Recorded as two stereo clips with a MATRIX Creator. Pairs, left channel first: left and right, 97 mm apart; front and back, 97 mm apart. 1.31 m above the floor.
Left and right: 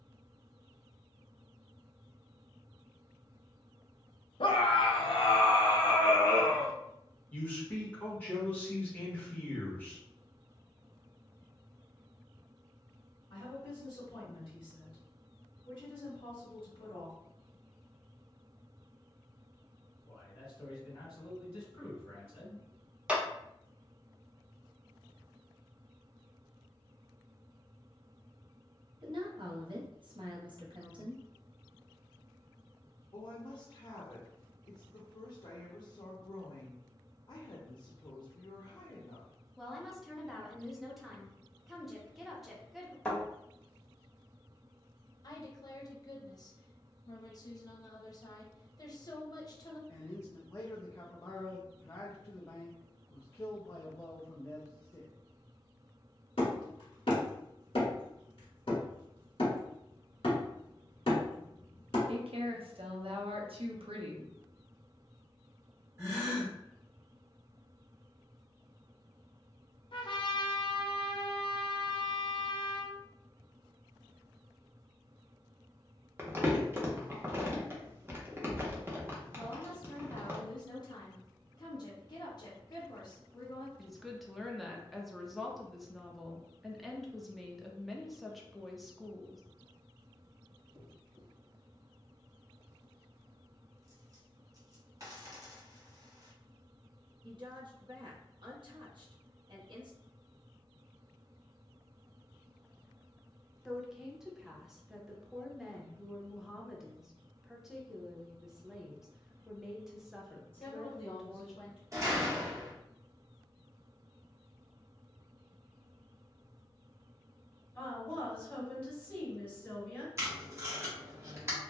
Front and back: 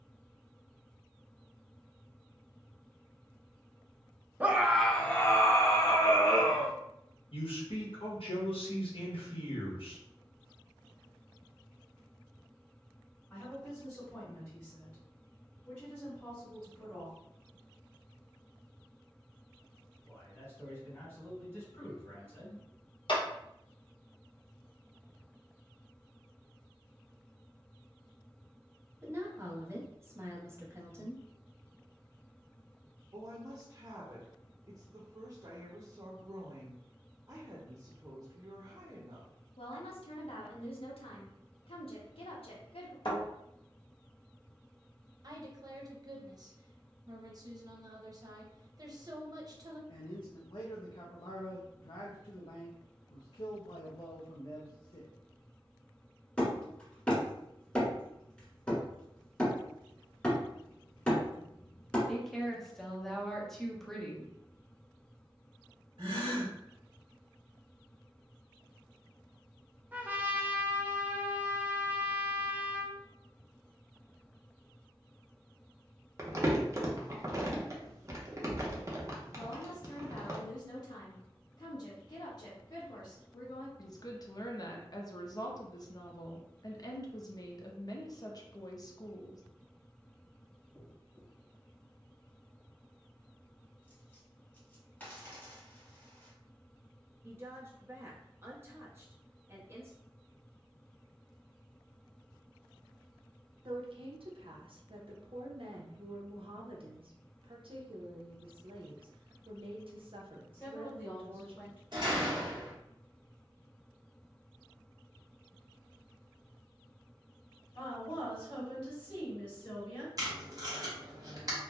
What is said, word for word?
You speak of jealousies and fears. I have a business appointment, he said, which it is impossible to put off. Why, that story's been absolutely disproved, Fran said. But not all of it, smiled Mister Pendleton. Oh, I must have it. It's the first I ever saw growing. I hadn't supposed we were high enough. Well, I must turn about and lose no time. Come, Jip, get up, Jip. Good. I declare to goodness, murmured Susan on the other side. There's so much to look. An instant later, the capybara, dragged to the bank, was killed by a blow from Neb's stick. Take care, Estelle, thou art too pretty. Well, I must turn about and lose no time. Come, Jip, get up, Jip. Good horse, we're going. It is good to learn that, as a result of this novel, an end was made of many such boys' schools. He dodged back, untouched, and inst- So it came to pass that the poor men who were Mohammedans, particularly the slaves, were made to suffer. Several of the officers went. I was hoping to see Miss Sylvia.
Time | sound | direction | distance
4.4 | a scream | 110° left | 0.6 m
7.3 | a man speaking | 15° left | 1.1 m
13.3 | a woman speaking | 65° left | 1.4 m
20.1 | a man speaking | 70° left | 1.6 m
23.1 | a clap | 15° right | 0.8 m
29.0 | a woman speaking | 120° right | 0.7 m
33.1 | a woman speaking | 125° left | 0.5 m
39.6 | a woman speaking | straight ahead | 0.8 m
43.0 | a thud | 15° left | 1.3 m
45.2 | a woman speaking | 135° left | 0.7 m
49.9 | a man speaking | 30° left | 0.5 m
56.4 | hammering | 75° left | 1.6 m
62.1 | a woman speaking | 85° right | 0.6 m
66.0 | a gasp | 155° right | 1.3 m
69.9 | a trumpet | 110° left | 0.5 m
76.2 | crumpling | 145° right | 0.6 m
79.3 | a woman speaking | 45° left | 1.0 m
83.8 | a woman speaking | straight ahead | 0.5 m
90.7 | a dropped coin | 65° right | 1.4 m
97.2 | a woman speaking | 120° right | 0.8 m
103.7 | a woman speaking | 175° right | 0.7 m
110.5 | a woman speaking | 75° left | 0.9 m
111.9 | a door slam | 145° right | 1.0 m
117.8 | a woman speaking | 20° left | 1.7 m
120.2 | tape being pulled | 145° right | 0.9 m